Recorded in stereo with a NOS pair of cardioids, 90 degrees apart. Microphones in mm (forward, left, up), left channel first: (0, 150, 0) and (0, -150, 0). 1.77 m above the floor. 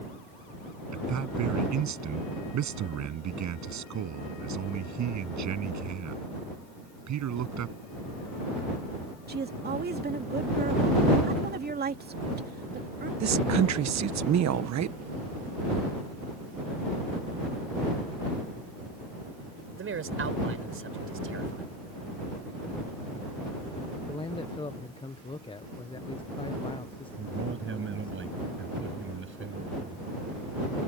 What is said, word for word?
At that very instant, Mister Wren began to scold as only he and Jenny can. Peter looked up. She has always been a good girl, not one of your light sort. But this country suits me all right. The merest outline of the subject is terrifying. The land that Philip had come to look at was at least five miles distant. Hold him in a blanket and put him in the sand.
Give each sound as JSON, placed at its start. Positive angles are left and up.
{"t": 0.9, "sound": "a man speaking", "azimuth_deg": -65}
{"t": 9.3, "sound": "a woman speaking", "azimuth_deg": -35}
{"t": 13.2, "sound": "a woman speaking", "azimuth_deg": -65}
{"t": 19.8, "sound": "a man speaking", "azimuth_deg": -45}
{"t": 24.1, "sound": "a man speaking", "azimuth_deg": 15}
{"t": 27.2, "sound": "a man speaking", "azimuth_deg": -40}